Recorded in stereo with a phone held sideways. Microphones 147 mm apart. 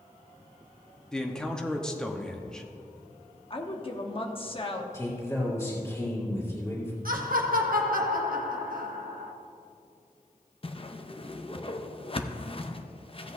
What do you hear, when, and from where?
1.1 s a man speaking: 5° left (ahead or behind), 1.0 m
3.5 s a woman speaking: 35° left (ahead or behind), 1.0 m
4.9 s a man speaking: 20° left (ahead or behind), 1.9 m
7.0 s laughter: 70° right (ahead or behind), 1.3 m
10.6 s a whoosh: 40° left (ahead or behind), 0.6 m